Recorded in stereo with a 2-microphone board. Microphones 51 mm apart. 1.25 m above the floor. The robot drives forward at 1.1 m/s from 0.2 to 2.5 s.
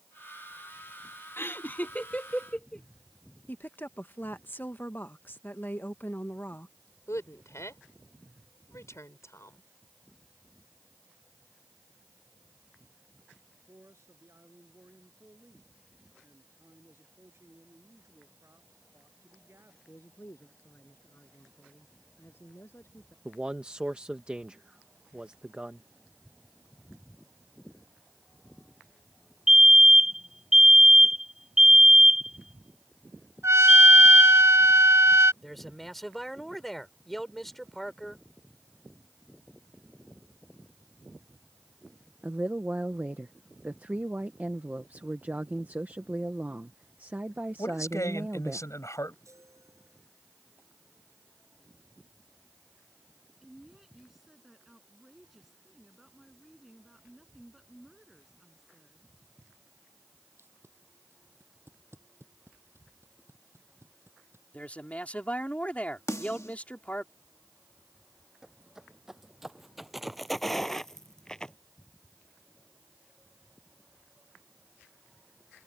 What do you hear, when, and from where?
1.4 s laughter: 45° left (ahead or behind); by 2.9 s 20° left (ahead or behind)
3.5 s a woman speaking: 40° left (ahead or behind)
7.1 s a woman speaking: 70° left (ahead or behind)
13.5 s a man speaking: 60° right (ahead or behind)
19.9 s a man speaking: 50° left (ahead or behind)
23.2 s a man speaking: 20° right (ahead or behind)
29.5 s a fire alarm: 15° right (ahead or behind)
33.4 s a trumpet: 70° right (ahead or behind)
35.4 s a man speaking: centre (ahead or behind)
42.2 s a woman speaking: 30° right (ahead or behind)
47.6 s a man speaking: 80° left
49.2 s a chime: 75° right (ahead or behind)
53.4 s a woman speaking: 5° right (ahead or behind)
60.4 s tape being pulled: 55° right (ahead or behind)
64.5 s a man speaking: 30° left (ahead or behind)
66.1 s a snare drum: 75° left (ahead or behind)
68.4 s footsteps: 10° right (ahead or behind); by 71.6 s 15° left (ahead or behind)